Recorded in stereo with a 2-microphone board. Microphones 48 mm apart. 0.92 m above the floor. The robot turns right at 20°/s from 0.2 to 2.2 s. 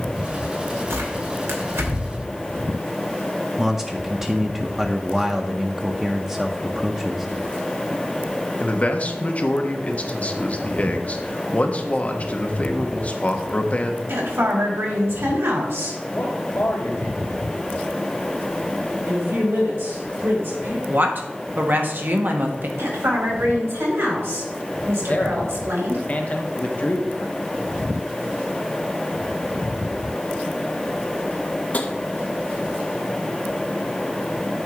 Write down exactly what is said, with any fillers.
Monster continued to utter wild and incoherent self-reproaches. In the vast majority of instances, the eggs, once lodged in a favorable spot, were abandoned. At Farmer Green's hen house. What are you? In a few minutes, Prince. What? Harassed you, my mother? At Farmer Green's hen house, Mister Earl explained. The phantom withdrew.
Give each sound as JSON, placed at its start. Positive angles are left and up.
{"t": 0.9, "sound": "tearing paper", "side_deg": -75, "distance_m": 2.5}
{"t": 3.6, "sound": "a man speaking", "side_deg": -15, "distance_m": 0.6}
{"t": 8.6, "sound": "a man speaking", "side_deg": 35, "distance_m": 1.1}
{"t": 14.1, "sound": "a woman speaking", "side_deg": -85, "distance_m": 3.0}
{"t": 16.1, "sound": "a man speaking", "side_deg": 40, "distance_m": 3.0}
{"t": 19.0, "sound": "a woman speaking", "side_deg": -80, "distance_m": 4.0}
{"t": 20.9, "sound": "a woman speaking", "side_deg": -50, "distance_m": 1.3}
{"t": 22.8, "sound": "a woman speaking", "side_deg": -75, "distance_m": 4.0}
{"t": 25.1, "sound": "a man speaking", "side_deg": 35, "distance_m": 0.8}
{"t": 31.7, "sound": "tapping", "side_deg": 35, "distance_m": 1.0}